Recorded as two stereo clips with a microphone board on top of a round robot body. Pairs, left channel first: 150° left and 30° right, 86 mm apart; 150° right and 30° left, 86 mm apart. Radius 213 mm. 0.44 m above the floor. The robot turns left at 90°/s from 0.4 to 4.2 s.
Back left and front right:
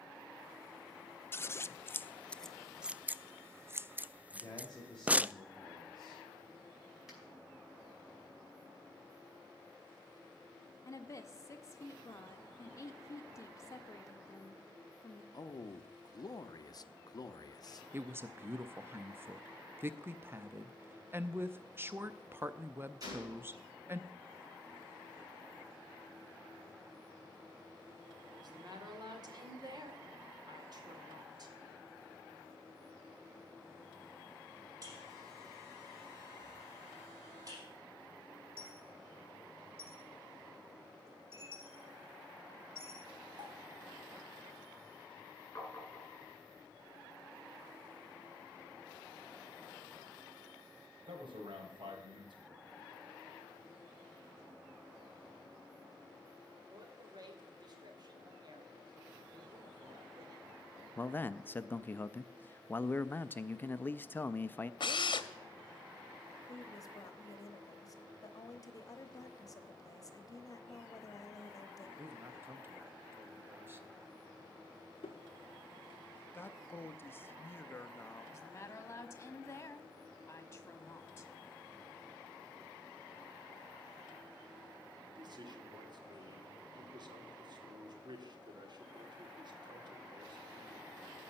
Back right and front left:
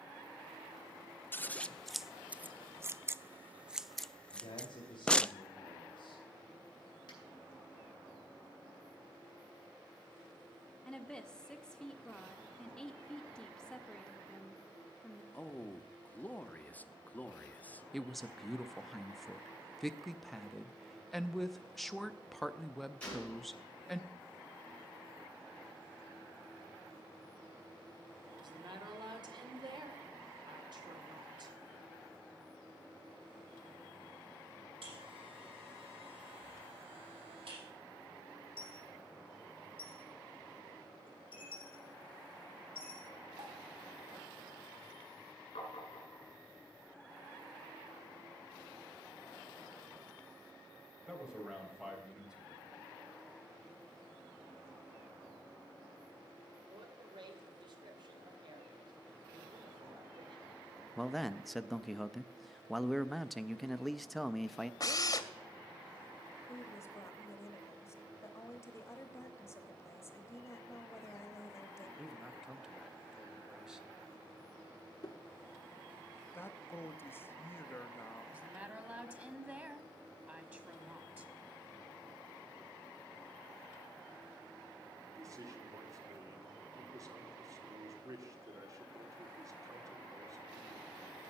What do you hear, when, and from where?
1.3 s scissors: 175° left, 0.6 m; by 5.3 s 85° right, 0.6 m
4.3 s a man speaking: 125° right, 2.5 m
7.1 s a finger snap: 115° right, 5 m
10.8 s a woman speaking: 130° left, 1.1 m
15.3 s a man speaking: 145° left, 0.9 m
17.9 s a woman speaking: 65° right, 0.8 m
23.0 s a gunshot: 75° right, 4.5 m
28.3 s a woman speaking: 5° left, 2.5 m
34.8 s a buzzer: 20° left, 6 m
38.6 s a dropped coin: 130° right, 5.5 m
43.4 s a pop: 5° left, 3.5 m
45.5 s tapping: 150° right, 2.5 m
51.1 s a man speaking: 55° right, 3.5 m
56.7 s a man speaking: 5° left, 2.5 m
61.0 s a man speaking: 120° left, 0.7 m
64.8 s a drill: 170° left, 1.1 m
66.5 s a woman speaking: 165° left, 1.4 m
72.0 s a man speaking: 45° right, 1.1 m
75.0 s footsteps: 170° left, 0.7 m; by 76.2 s 75° left, 0.5 m
76.3 s a man speaking: straight behind, 0.9 m
78.2 s a woman speaking: 95° left, 1.6 m
85.1 s a man speaking: 15° right, 2 m